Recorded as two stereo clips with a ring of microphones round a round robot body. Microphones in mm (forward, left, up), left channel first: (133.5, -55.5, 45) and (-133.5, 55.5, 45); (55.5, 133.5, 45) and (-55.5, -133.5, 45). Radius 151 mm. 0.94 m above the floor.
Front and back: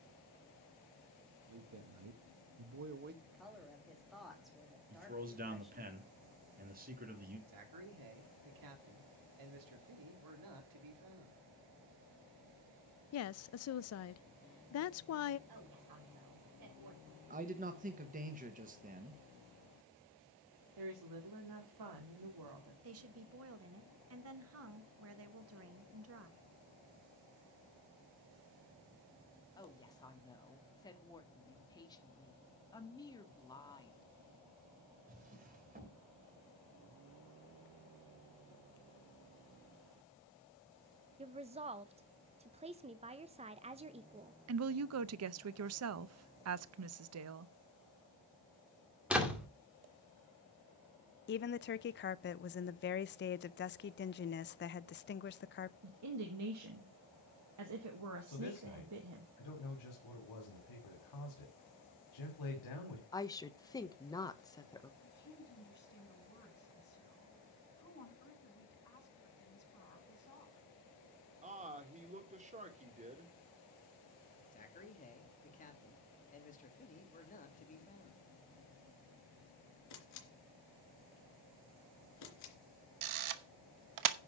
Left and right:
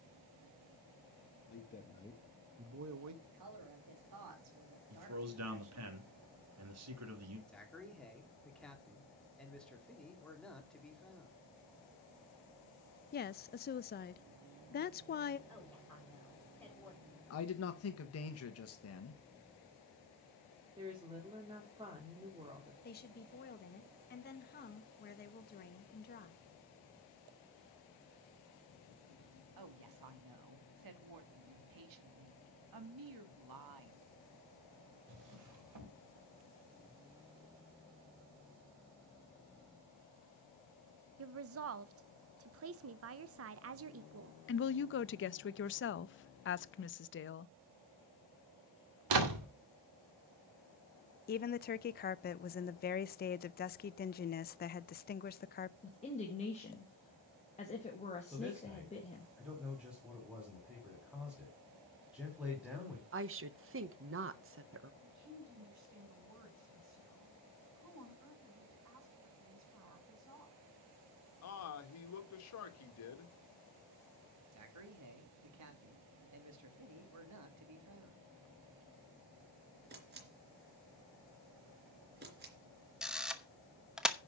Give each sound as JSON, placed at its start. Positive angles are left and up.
{"t": 1.5, "sound": "a man speaking", "azimuth_deg": 120, "distance_m": 1.3}
{"t": 3.2, "sound": "a woman speaking", "azimuth_deg": -115, "distance_m": 2.0}
{"t": 4.9, "sound": "a man speaking", "azimuth_deg": -145, "distance_m": 2.5}
{"t": 7.5, "sound": "a man speaking", "azimuth_deg": 155, "distance_m": 2.5}
{"t": 13.1, "sound": "a woman speaking", "azimuth_deg": 10, "distance_m": 0.5}
{"t": 15.5, "sound": "a woman speaking", "azimuth_deg": 150, "distance_m": 5.5}
{"t": 17.3, "sound": "a man speaking", "azimuth_deg": 100, "distance_m": 1.1}
{"t": 20.8, "sound": "a woman speaking", "azimuth_deg": 175, "distance_m": 2.0}
{"t": 22.8, "sound": "a woman speaking", "azimuth_deg": 125, "distance_m": 1.5}
{"t": 29.6, "sound": "a woman speaking", "azimuth_deg": -100, "distance_m": 1.6}
{"t": 35.1, "sound": "a drawer", "azimuth_deg": -140, "distance_m": 2.5}
{"t": 41.2, "sound": "a woman speaking", "azimuth_deg": -140, "distance_m": 0.6}
{"t": 44.5, "sound": "a woman speaking", "azimuth_deg": 120, "distance_m": 0.6}
{"t": 49.1, "sound": "a door slam", "azimuth_deg": -115, "distance_m": 2.0}
{"t": 51.3, "sound": "a woman speaking", "azimuth_deg": 20, "distance_m": 0.5}
{"t": 55.8, "sound": "a woman speaking", "azimuth_deg": 135, "distance_m": 1.6}
{"t": 58.3, "sound": "a man speaking", "azimuth_deg": -25, "distance_m": 2.5}
{"t": 63.1, "sound": "a woman speaking", "azimuth_deg": -95, "distance_m": 1.0}
{"t": 65.0, "sound": "a woman speaking", "azimuth_deg": -80, "distance_m": 5.5}
{"t": 71.4, "sound": "a man speaking", "azimuth_deg": 95, "distance_m": 1.9}
{"t": 74.5, "sound": "a man speaking", "azimuth_deg": -85, "distance_m": 2.0}
{"t": 79.9, "sound": "a camera shutter", "azimuth_deg": -55, "distance_m": 3.0}
{"t": 83.0, "sound": "a camera shutter", "azimuth_deg": 160, "distance_m": 1.0}